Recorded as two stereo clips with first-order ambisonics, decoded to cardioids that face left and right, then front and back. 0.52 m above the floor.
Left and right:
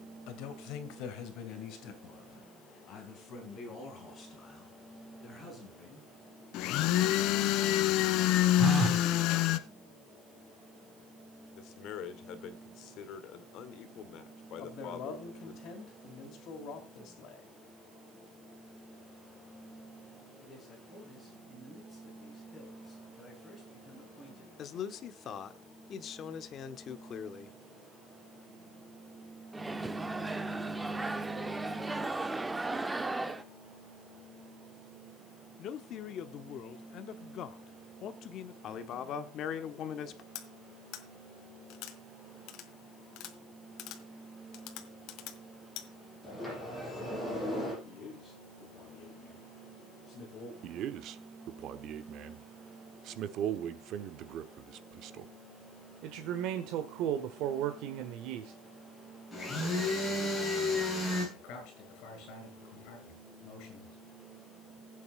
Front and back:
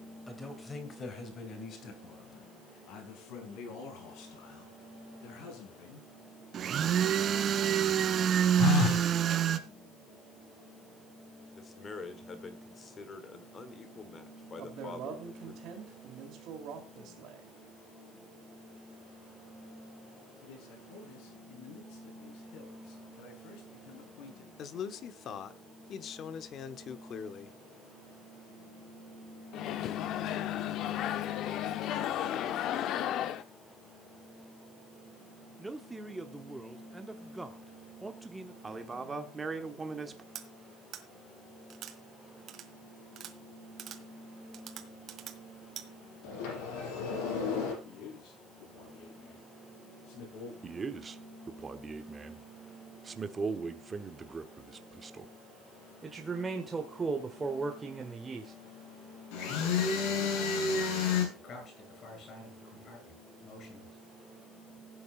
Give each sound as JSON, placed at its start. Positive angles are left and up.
{"t": 0.3, "sound": "a man speaking", "azimuth_deg": 80, "distance_m": 2.5}
{"t": 6.5, "sound": "a blender", "azimuth_deg": 120, "distance_m": 1.0}
{"t": 8.6, "sound": "a phone buzzing", "azimuth_deg": -30, "distance_m": 1.1}
{"t": 11.6, "sound": "a man speaking", "azimuth_deg": 60, "distance_m": 1.9}
{"t": 14.6, "sound": "a man speaking", "azimuth_deg": 135, "distance_m": 3.0}
{"t": 20.4, "sound": "a man speaking", "azimuth_deg": 10, "distance_m": 7.5}
{"t": 24.6, "sound": "a man speaking", "azimuth_deg": 40, "distance_m": 1.0}
{"t": 29.5, "sound": "a microwave", "azimuth_deg": -15, "distance_m": 0.7}
{"t": 35.6, "sound": "a man speaking", "azimuth_deg": 95, "distance_m": 0.7}
{"t": 38.6, "sound": "a man speaking", "azimuth_deg": 110, "distance_m": 1.4}
{"t": 40.4, "sound": "cutlery clinking", "azimuth_deg": 125, "distance_m": 1.7}
{"t": 46.2, "sound": "a sliding door", "azimuth_deg": 0, "distance_m": 6.0}
{"t": 47.8, "sound": "a man speaking", "azimuth_deg": 35, "distance_m": 9.5}
{"t": 50.6, "sound": "a man speaking", "azimuth_deg": -110, "distance_m": 1.0}
{"t": 56.0, "sound": "a man speaking", "azimuth_deg": -105, "distance_m": 1.3}
{"t": 59.3, "sound": "a blender", "azimuth_deg": 10, "distance_m": 6.0}
{"t": 61.4, "sound": "a man speaking", "azimuth_deg": 55, "distance_m": 8.5}